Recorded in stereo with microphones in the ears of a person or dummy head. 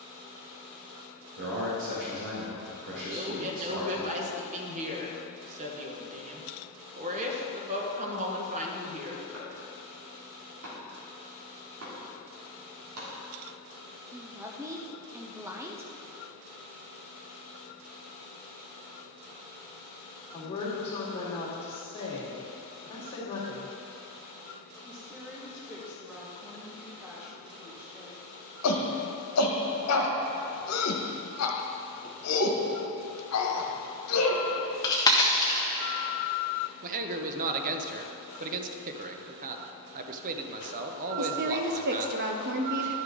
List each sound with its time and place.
1.4 s a man speaking: 55° right (ahead or behind), 1.8 m
3.0 s a man speaking: 40° right (ahead or behind), 1.5 m
9.3 s chopping: 75° right (ahead or behind), 2.5 m
14.1 s a woman speaking: 10° right (ahead or behind), 0.6 m
20.3 s a woman speaking: 30° left (ahead or behind), 2.5 m
24.9 s a woman speaking: 5° right (ahead or behind), 1.8 m
28.6 s a shout: 80° left, 1.4 m
34.5 s a crack: 25° left (ahead or behind), 1.4 m
36.8 s a man speaking: 45° right (ahead or behind), 0.8 m
41.2 s a woman speaking: 50° right (ahead or behind), 0.8 m